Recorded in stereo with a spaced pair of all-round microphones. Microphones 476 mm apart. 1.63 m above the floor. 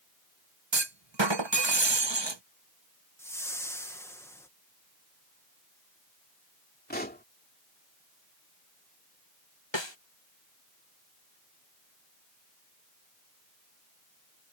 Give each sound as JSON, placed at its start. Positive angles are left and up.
{"t": 0.7, "sound": "a clunk", "side_deg": -65}
{"t": 3.2, "sound": "a whoosh", "side_deg": 5}
{"t": 6.9, "sound": "a pop", "side_deg": 20}
{"t": 9.7, "sound": "a snare drum", "side_deg": 65}